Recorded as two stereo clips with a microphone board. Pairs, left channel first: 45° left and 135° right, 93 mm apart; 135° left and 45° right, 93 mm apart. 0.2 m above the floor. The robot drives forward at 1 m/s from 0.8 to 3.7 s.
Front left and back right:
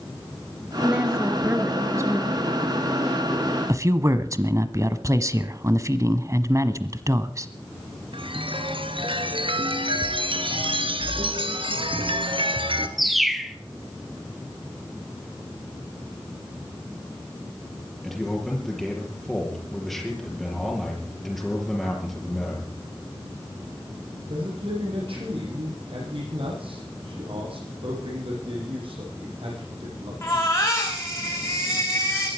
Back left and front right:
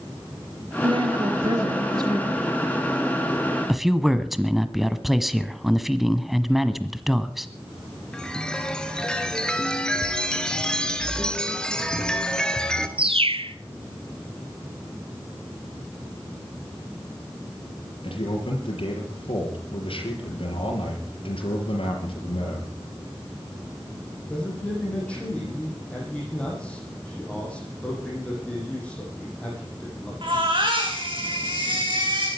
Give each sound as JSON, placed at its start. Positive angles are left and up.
{"t": 0.8, "sound": "a woman speaking", "azimuth_deg": -55, "distance_m": 3.0}
{"t": 3.7, "sound": "a man speaking", "azimuth_deg": -130, "distance_m": 1.2}
{"t": 8.1, "sound": "a chime", "azimuth_deg": -145, "distance_m": 1.5}
{"t": 13.0, "sound": "a bird", "azimuth_deg": -45, "distance_m": 1.1}
{"t": 18.0, "sound": "a man speaking", "azimuth_deg": 135, "distance_m": 4.5}
{"t": 24.3, "sound": "a man speaking", "azimuth_deg": -150, "distance_m": 10.0}
{"t": 30.2, "sound": "a baby crying", "azimuth_deg": -20, "distance_m": 5.5}